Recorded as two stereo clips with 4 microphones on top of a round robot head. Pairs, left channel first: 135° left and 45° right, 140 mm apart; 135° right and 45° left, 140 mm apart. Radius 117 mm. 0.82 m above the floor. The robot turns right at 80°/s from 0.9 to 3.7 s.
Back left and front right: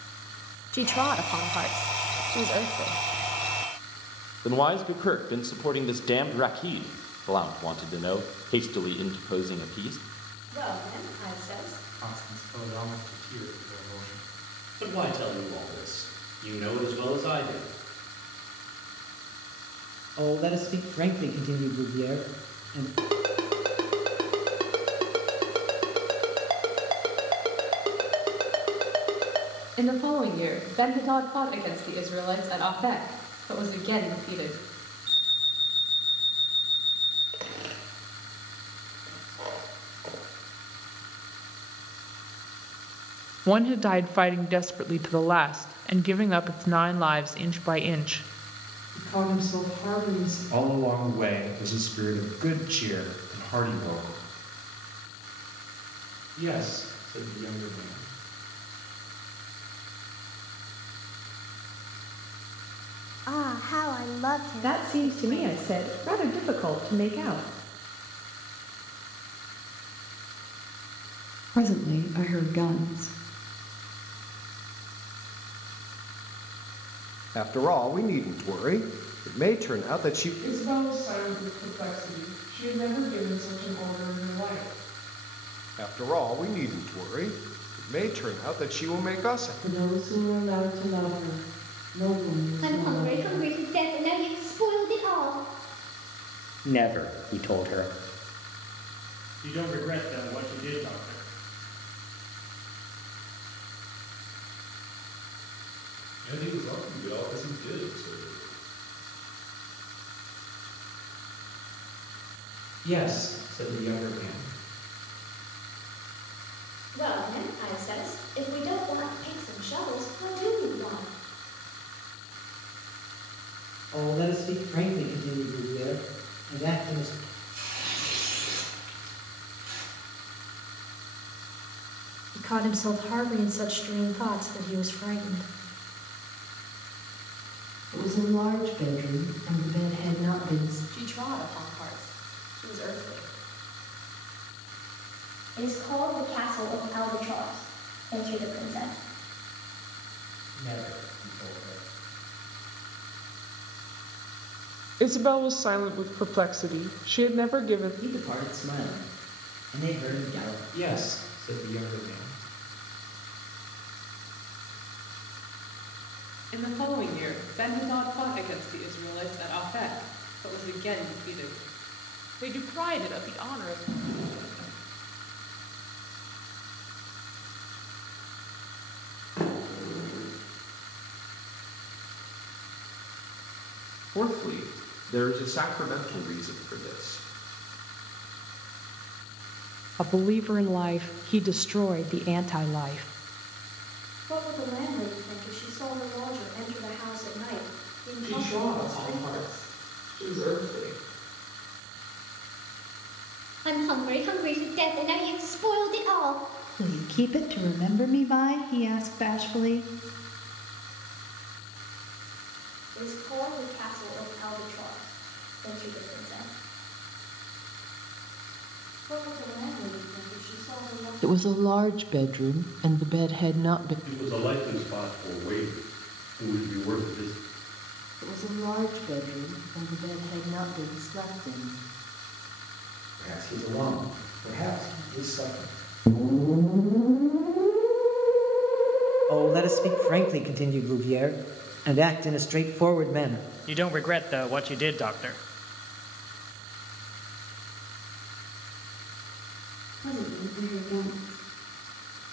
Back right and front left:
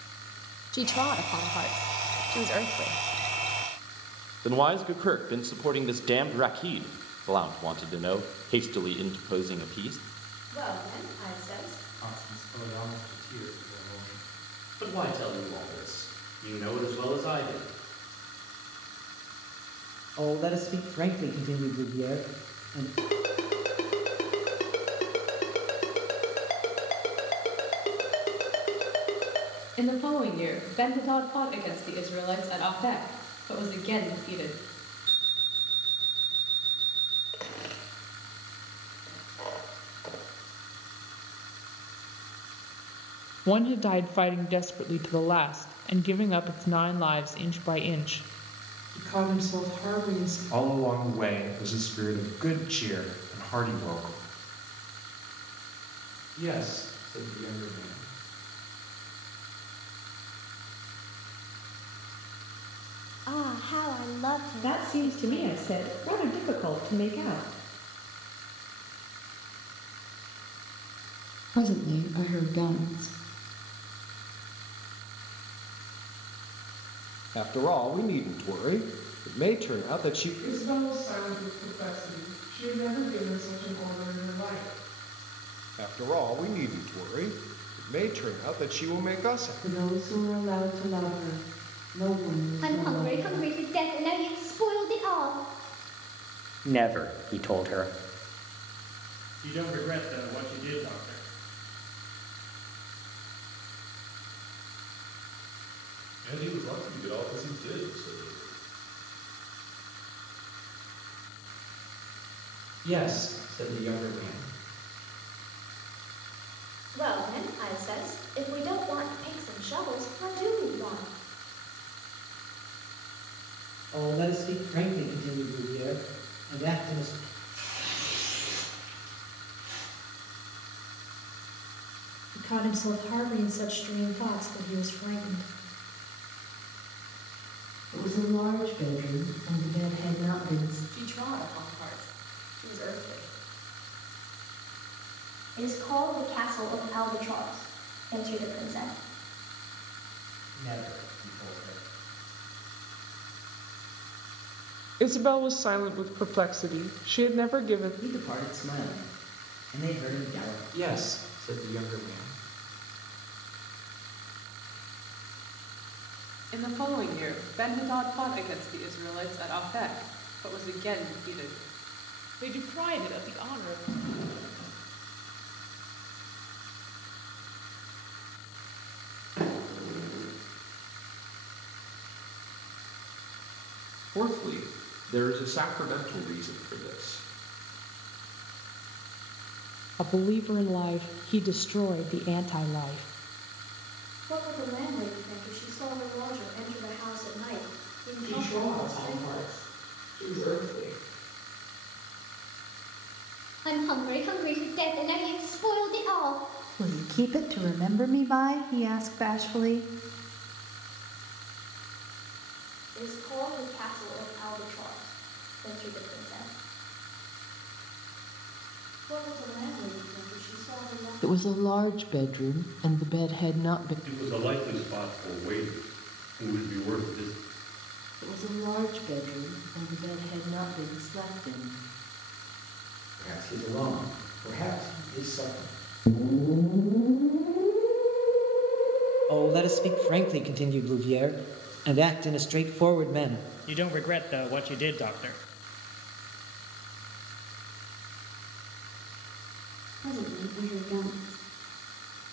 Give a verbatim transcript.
She trod upon hearts. She was earthly. Then why has Gokirk been supporting this damned Rakheed? Blount wanted to know, hastily interposing a piece. Well then, I says. Constance flowed almost to tears with her emotion. But why tell you all this? You know it as well as I do. Oh, let us speak frankly, continued Bouvier, and... In the following year, Ben-Hadad fought against the Israelites at Aphek, but was again defeated. One had died fighting desperately to the last, and giving up its nine lives inch by inch. He called himself Hardings. All along the way was a spirit of good cheer and hearty welcome. Yes, said the younger man. Ah, how I loved him. That seems to me, I said, rather difficult to make out. Presently I heard guns. After all, we needn't worry. It may turn out that she... Isabel was silent with perplexity. She had never given such an order in her life. After all, we needn't worry. It may turn out that she will make us... For those who are allowed to love her, no one was I'm hungry, hungry to death, and now you've spoiled it all. Never, he told her. You don't regret, though, what you did, Doctor. And he was lucky to get off as he did, said the Earl. Yes, said the younger man. Well then, I says, if we don't want picks and shovels, what do we want? Oh, let us speak frankly, continued Bouvier, and after Mister He caught himself harboring such strange thoughts that he was frightened. It was a large bedroom, and the bed had not been... She trod upon hearts. She was earthly. It is called the Castle of Albatross, answered the princess. Never, he told her. Isabel was silent with perplexity. She had never given... He departed smiling, and they heard him gallop. Yes, said the younger man. In the following year, Ben-Hadad fought against the Israelites at Aphek, but was again defeated. They deprived it of the honor of... Fourthly, there is a sacramental reason for this. A believer in life, he destroyed the anti-life. What would the landlady think if she saw her lodger enter the house at night, being She trod upon hearts. She was earthly. I'm hungry, hungry to death, and now you've spoiled it all. Will you keep it to remember me by? He asked bashfully. It is called the Castle of Albatross, answered the princess. What would the landlady think if she saw her lodger? It was a large bedroom, and the bed had not been... It was a likely spot for a waiter who would be worth a visit. It was a large bedroom, and the bed had not been slept in. Perhaps he's alone. Perhaps he is suffering. Oh, let us speak frankly, continued Bouvier, and act in a straightforward manner. You don't regret, though, what you did, Doctor. Presently, I heard guns.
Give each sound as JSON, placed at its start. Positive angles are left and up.
{"t": 0.7, "sound": "a woman speaking", "azimuth_deg": -165, "distance_m": 0.6}
{"t": 4.5, "sound": "a man speaking", "azimuth_deg": 85, "distance_m": 0.7}
{"t": 10.5, "sound": "a woman speaking", "azimuth_deg": -60, "distance_m": 3.5}
{"t": 12.0, "sound": "a man speaking", "azimuth_deg": -90, "distance_m": 2.5}
{"t": 14.8, "sound": "a man speaking", "azimuth_deg": -65, "distance_m": 2.5}
{"t": 20.2, "sound": "a man speaking", "azimuth_deg": -25, "distance_m": 0.8}
{"t": 23.0, "sound": "a ringtone", "azimuth_deg": -100, "distance_m": 0.9}
{"t": 29.8, "sound": "a woman speaking", "azimuth_deg": -95, "distance_m": 1.8}
{"t": 35.1, "sound": "an alarm clock", "azimuth_deg": 45, "distance_m": 2.5}
{"t": 37.3, "sound": "a squeak", "azimuth_deg": -75, "distance_m": 0.5}
{"t": 43.5, "sound": "a woman speaking", "azimuth_deg": -125, "distance_m": 0.5}
{"t": 49.0, "sound": "a woman speaking", "azimuth_deg": 80, "distance_m": 3.0}
{"t": 50.5, "sound": "a man speaking", "azimuth_deg": -50, "distance_m": 1.8}
{"t": 56.4, "sound": "a man speaking", "azimuth_deg": -65, "distance_m": 3.5}
{"t": 63.3, "sound": "a woman speaking", "azimuth_deg": -165, "distance_m": 0.9}
{"t": 64.6, "sound": "a woman speaking", "azimuth_deg": -115, "distance_m": 1.1}
{"t": 71.5, "sound": "a woman speaking", "azimuth_deg": -160, "distance_m": 1.0}
{"t": 77.3, "sound": "a man speaking", "azimuth_deg": -160, "distance_m": 0.7}
{"t": 80.4, "sound": "a woman speaking", "azimuth_deg": -105, "distance_m": 4.0}
{"t": 85.8, "sound": "a man speaking", "azimuth_deg": 50, "distance_m": 1.0}
{"t": 89.6, "sound": "a woman speaking", "azimuth_deg": -45, "distance_m": 1.8}
{"t": 92.6, "sound": "a woman speaking", "azimuth_deg": -45, "distance_m": 1.2}
{"t": 96.7, "sound": "a man speaking", "azimuth_deg": 130, "distance_m": 1.0}
{"t": 99.4, "sound": "a man speaking", "azimuth_deg": 50, "distance_m": 1.8}
{"t": 106.2, "sound": "a man speaking", "azimuth_deg": 90, "distance_m": 3.5}
{"t": 112.8, "sound": "a man speaking", "azimuth_deg": 90, "distance_m": 3.5}
{"t": 116.9, "sound": "a woman speaking", "azimuth_deg": 95, "distance_m": 3.0}
{"t": 123.9, "sound": "a man speaking", "azimuth_deg": 60, "distance_m": 2.5}
{"t": 127.2, "sound": "tearing paper", "azimuth_deg": -35, "distance_m": 3.0}
{"t": 132.3, "sound": "a woman speaking", "azimuth_deg": -125, "distance_m": 1.6}
{"t": 137.9, "sound": "a woman speaking", "azimuth_deg": -80, "distance_m": 4.0}
{"t": 140.9, "sound": "a woman speaking", "azimuth_deg": 45, "distance_m": 2.0}
{"t": 145.6, "sound": "a woman speaking", "azimuth_deg": 55, "distance_m": 5.0}
{"t": 150.6, "sound": "a man speaking", "azimuth_deg": 80, "distance_m": 4.5}
{"t": 155.0, "sound": "a woman speaking", "azimuth_deg": 0, "distance_m": 0.7}
{"t": 158.0, "sound": "a man speaking", "azimuth_deg": -75, "distance_m": 1.5}
{"t": 160.7, "sound": "a man speaking", "azimuth_deg": 110, "distance_m": 1.9}
{"t": 166.5, "sound": "a woman speaking", "azimuth_deg": 105, "distance_m": 1.7}
{"t": 172.4, "sound": "a woman speaking", "azimuth_deg": 50, "distance_m": 1.3}
{"t": 173.9, "sound": "a drawer", "azimuth_deg": -85, "distance_m": 1.3}
{"t": 179.4, "sound": "a sliding door", "azimuth_deg": 65, "distance_m": 2.0}
{"t": 184.2, "sound": "a man speaking", "azimuth_deg": 75, "distance_m": 1.3}
{"t": 190.0, "sound": "a woman speaking", "azimuth_deg": -125, "distance_m": 0.6}
{"t": 194.3, "sound": "a woman speaking", "azimuth_deg": 40, "distance_m": 3.0}
{"t": 198.2, "sound": "a woman speaking", "azimuth_deg": -95, "distance_m": 3.5}
{"t": 203.7, "sound": "a woman speaking", "azimuth_deg": -85, "distance_m": 1.6}
{"t": 206.8, "sound": "a woman speaking", "azimuth_deg": 110, "distance_m": 1.1}
{"t": 212.9, "sound": "a woman speaking", "azimuth_deg": -55, "distance_m": 3.0}
{"t": 219.1, "sound": "a woman speaking", "azimuth_deg": 60, "distance_m": 2.5}
{"t": 221.2, "sound": "a woman speaking", "azimuth_deg": -90, "distance_m": 0.5}
{"t": 224.1, "sound": "a man speaking", "azimuth_deg": 65, "distance_m": 4.0}
{"t": 228.2, "sound": "a woman speaking", "azimuth_deg": 20, "distance_m": 1.7}
{"t": 233.2, "sound": "a man speaking", "azimuth_deg": -55, "distance_m": 3.5}
{"t": 236.1, "sound": "a whoosh", "azimuth_deg": -145, "distance_m": 0.8}
{"t": 239.3, "sound": "a man speaking", "azimuth_deg": 25, "distance_m": 0.8}
{"t": 243.7, "sound": "a man speaking", "azimuth_deg": -140, "distance_m": 0.6}
{"t": 250.0, "sound": "a woman speaking", "azimuth_deg": 95, "distance_m": 2.5}